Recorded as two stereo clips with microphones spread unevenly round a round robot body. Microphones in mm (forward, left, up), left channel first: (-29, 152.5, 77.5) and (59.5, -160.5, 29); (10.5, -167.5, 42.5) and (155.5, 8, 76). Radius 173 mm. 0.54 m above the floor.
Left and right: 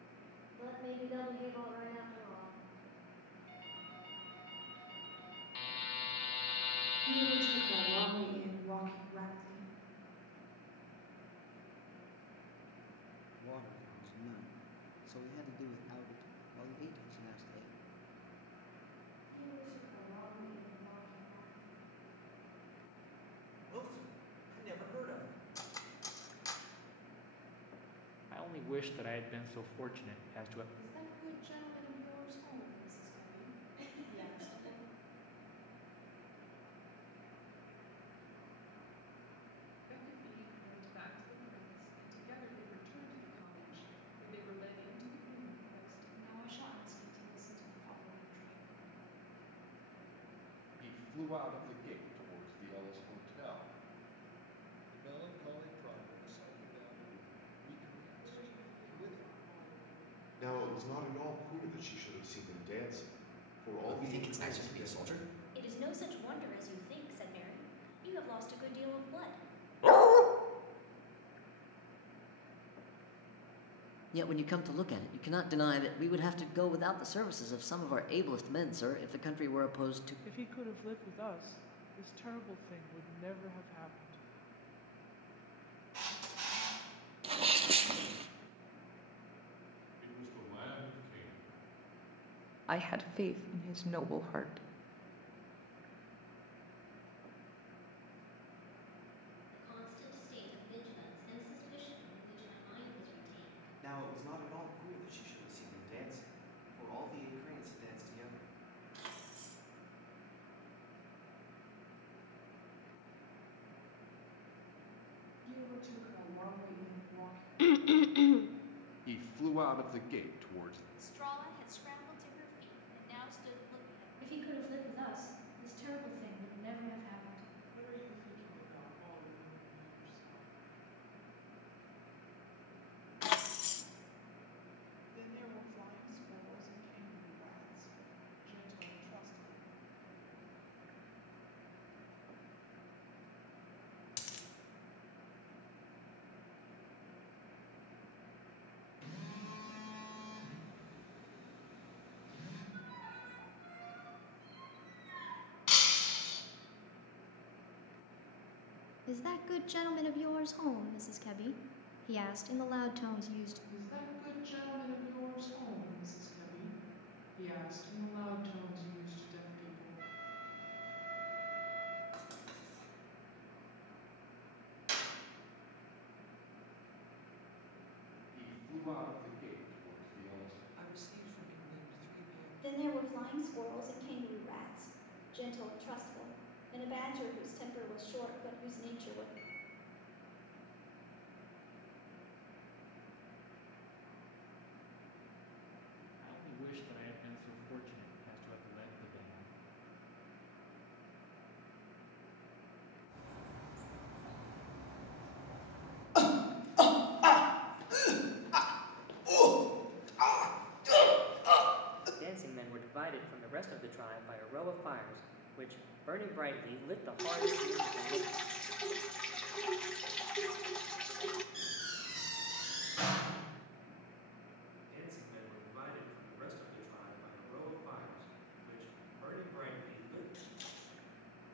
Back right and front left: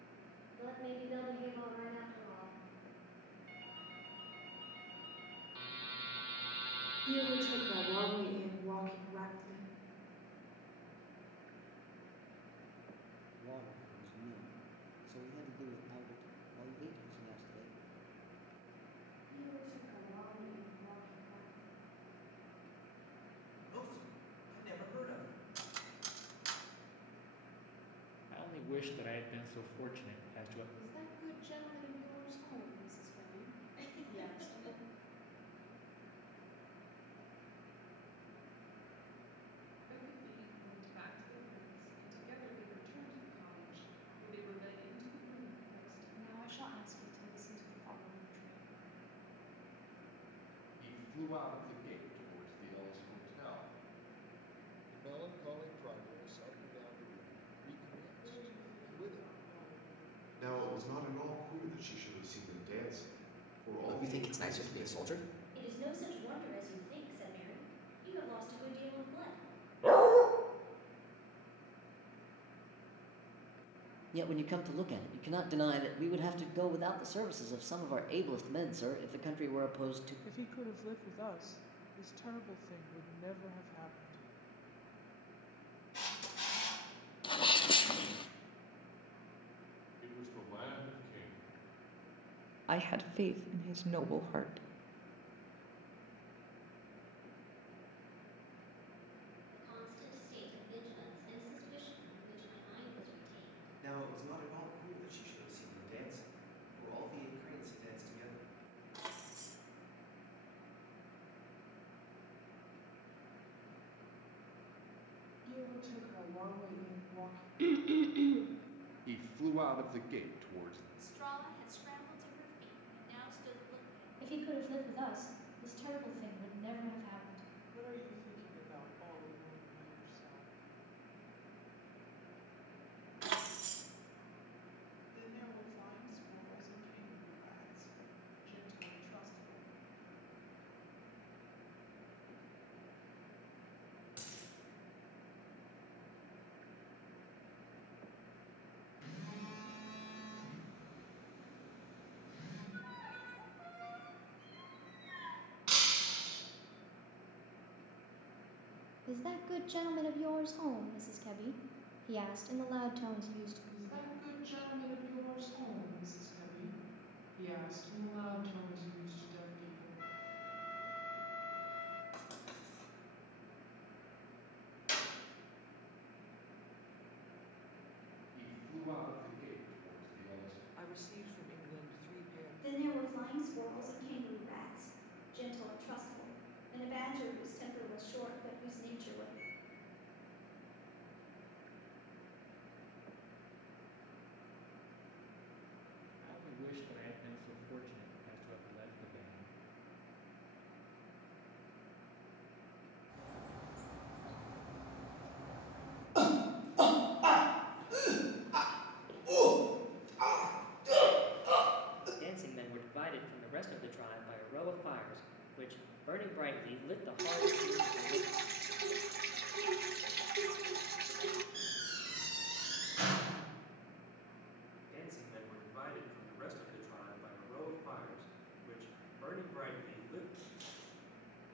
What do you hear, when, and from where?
0.5 s a woman speaking: 5° right, 2 m; by 2.6 s 25° left, 2.5 m
3.5 s a ringtone: 5° left, 3 m
5.5 s a buzzer: 125° left, 1.0 m
7.1 s a woman speaking: 30° right, 6.5 m
13.4 s a man speaking: 110° left, 0.8 m
19.3 s a woman speaking: 60° left, 5.5 m
23.7 s a man speaking: 140° right, 4.5 m
25.6 s cutlery clinking: 25° left, 0.9 m
28.3 s a man speaking: 160° right, 1.0 m
30.7 s a woman speaking: 70° right, 6 m
33.8 s a giggle: 80° right, 4.5 m
39.9 s a woman speaking: 60° left, 3.5 m
46.1 s a woman speaking: 30° right, 4 m
50.8 s a man speaking: 145° right, 2.5 m
54.9 s a man speaking: 20° right, 2.0 m
58.2 s a woman speaking: 80° right, 5.5 m
60.4 s a man speaking: 45° left, 3 m
63.9 s a man speaking: 60° right, 2.0 m
65.5 s a woman speaking: 110° left, 2.0 m
69.8 s a dog barking: 140° left, 0.9 m
74.1 s a man speaking: 95° left, 0.7 m
80.2 s a woman speaking: 155° right, 0.6 m
85.9 s a camera shutter: 90° right, 5.5 m
87.2 s a sneeze: 110° right, 0.7 m
90.0 s a man speaking: 55° right, 5 m
92.7 s a woman speaking: 5° right, 0.7 m
99.5 s a woman speaking: 55° left, 4.5 m
103.8 s a man speaking: 15° left, 4 m
108.9 s keys jangling: 25° right, 1.4 m
115.5 s a woman speaking: 15° right, 5 m
117.6 s throat clearing: 110° left, 0.5 m
119.1 s a man speaking: 75° left, 0.8 m
121.0 s a woman speaking: 80° left, 1.4 m
124.2 s a woman speaking: 15° right, 3.5 m
127.7 s a woman speaking: 30° right, 3.5 m
133.2 s keys jangling: 85° left, 0.6 m
135.1 s a woman speaking: 140° right, 2.5 m
138.8 s a finger snap: 85° right, 2 m
144.2 s a dropped coin: 135° left, 1.1 m
149.0 s a phone buzzing: straight behind, 2.5 m
152.7 s a violin: 35° right, 2.5 m
155.7 s breaking glass: 80° left, 1.4 m
159.1 s a woman speaking: 115° left, 0.7 m
163.7 s a woman speaking: 55° left, 5.5 m
170.0 s a flute: 110° right, 1.4 m
172.1 s writing: 70° right, 3.5 m
174.9 s a clap: 80° right, 3.5 m
178.3 s a man speaking: 10° left, 3.5 m
180.8 s a woman speaking: 50° right, 1.9 m
182.6 s a woman speaking: 175° right, 2.5 m
189.4 s a microwave: 135° left, 1.9 m
196.2 s a man speaking: 75° left, 1.3 m
203.1 s a bird: 20° right, 4 m
206.2 s a shout: 120° left, 1.6 m
212.2 s a man speaking: 140° right, 1.3 m
217.2 s dripping: 10° left, 0.8 m
221.5 s a door slam: 15° left, 5.5 m
224.9 s a man speaking: 50° right, 5 m
230.3 s scissors: 115° left, 1.7 m